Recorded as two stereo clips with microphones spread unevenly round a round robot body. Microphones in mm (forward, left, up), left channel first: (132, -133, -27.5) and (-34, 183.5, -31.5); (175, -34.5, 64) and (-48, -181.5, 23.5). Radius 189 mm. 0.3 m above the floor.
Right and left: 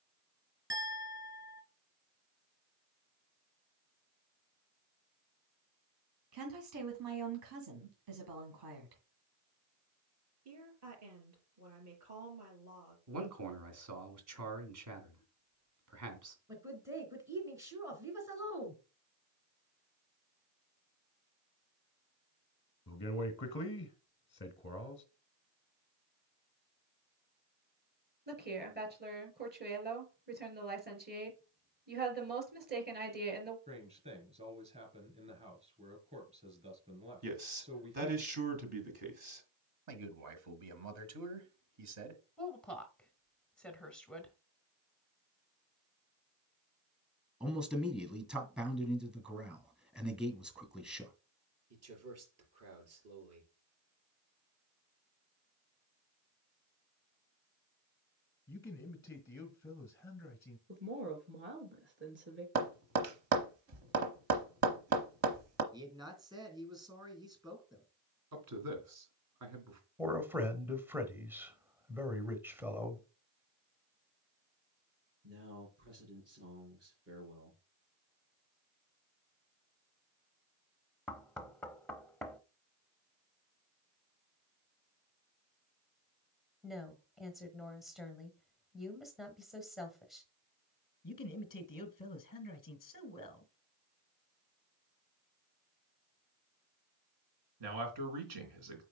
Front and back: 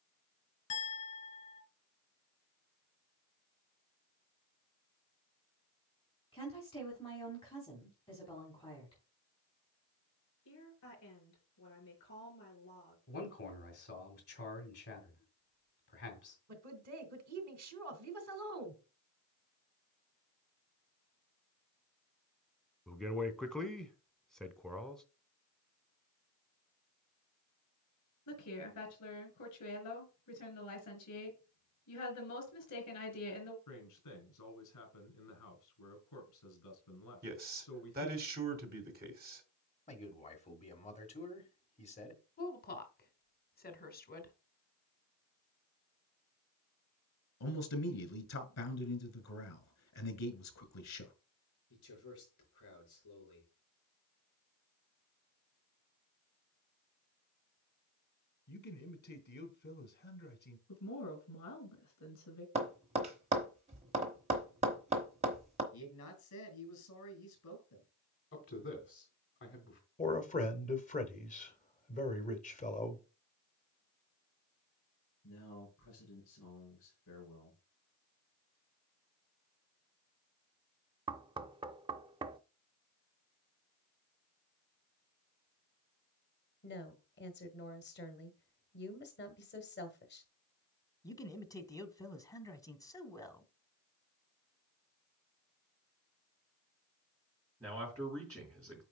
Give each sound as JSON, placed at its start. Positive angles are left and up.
{"t": 0.7, "sound": "a clink", "azimuth_deg": 35, "distance_m": 3.5}
{"t": 6.3, "sound": "a woman speaking", "azimuth_deg": 110, "distance_m": 2.5}
{"t": 10.4, "sound": "a woman speaking", "azimuth_deg": 75, "distance_m": 5.0}
{"t": 13.1, "sound": "a man speaking", "azimuth_deg": 80, "distance_m": 2.5}
{"t": 16.5, "sound": "a woman speaking", "azimuth_deg": -160, "distance_m": 2.5}
{"t": 22.9, "sound": "a man speaking", "azimuth_deg": -70, "distance_m": 1.0}
{"t": 28.3, "sound": "a woman speaking", "azimuth_deg": 55, "distance_m": 4.0}
{"t": 33.7, "sound": "a man speaking", "azimuth_deg": 45, "distance_m": 4.0}
{"t": 37.2, "sound": "a man speaking", "azimuth_deg": 180, "distance_m": 2.0}
{"t": 39.9, "sound": "a man speaking", "azimuth_deg": 100, "distance_m": 1.4}
{"t": 42.4, "sound": "a woman speaking", "azimuth_deg": 20, "distance_m": 1.5}
{"t": 47.4, "sound": "a man speaking", "azimuth_deg": 30, "distance_m": 2.0}
{"t": 51.7, "sound": "a man speaking", "azimuth_deg": 70, "distance_m": 5.0}
{"t": 58.5, "sound": "a man speaking", "azimuth_deg": 10, "distance_m": 1.4}
{"t": 60.7, "sound": "a woman speaking", "azimuth_deg": 60, "distance_m": 4.5}
{"t": 62.5, "sound": "tapping", "azimuth_deg": 160, "distance_m": 1.0}
{"t": 65.7, "sound": "a man speaking", "azimuth_deg": 40, "distance_m": 3.5}
{"t": 68.3, "sound": "a man speaking", "azimuth_deg": 85, "distance_m": 3.0}
{"t": 70.0, "sound": "a man speaking", "azimuth_deg": 45, "distance_m": 1.1}
{"t": 75.2, "sound": "a man speaking", "azimuth_deg": 70, "distance_m": 4.5}
{"t": 81.1, "sound": "knocking", "azimuth_deg": -145, "distance_m": 0.6}
{"t": 86.6, "sound": "a woman speaking", "azimuth_deg": 30, "distance_m": 1.2}
{"t": 91.0, "sound": "a man speaking", "azimuth_deg": -50, "distance_m": 1.0}
{"t": 97.6, "sound": "a man speaking", "azimuth_deg": 135, "distance_m": 3.5}